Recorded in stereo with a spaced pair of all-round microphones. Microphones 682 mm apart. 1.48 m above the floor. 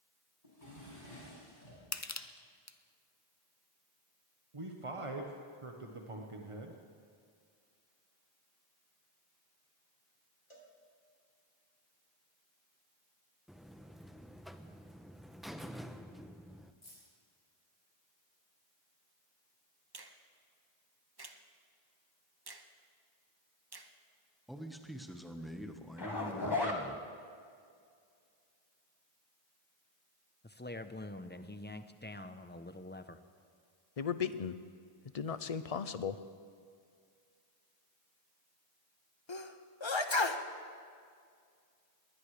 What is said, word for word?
We five, corrected the Pumpkinhead. All these pieces are made of iron or metal. The flare bloomed, and he yanked down on a little lever. They were beaten. It did not seem possible.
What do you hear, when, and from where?
0.4 s a drawer: 70° left (ahead or behind), 4 m
1.9 s crushing: 25° left (ahead or behind), 0.6 m
4.5 s a man speaking: 50° right (ahead or behind), 1.2 m
10.5 s a cowbell: 45° left (ahead or behind), 2 m
13.5 s a buzzer: centre (ahead or behind), 0.6 m
16.8 s keys jangling: 85° left, 6.5 m
19.9 s a finger snap: 35° right (ahead or behind), 0.9 m
24.5 s a man speaking: centre (ahead or behind), 1.2 m
26.0 s a zipper: 35° left (ahead or behind), 1.6 m
30.4 s a man speaking: 15° left (ahead or behind), 0.7 m
34.0 s a man speaking: 60° left (ahead or behind), 0.7 m
39.3 s a sneeze: 40° left (ahead or behind), 1.1 m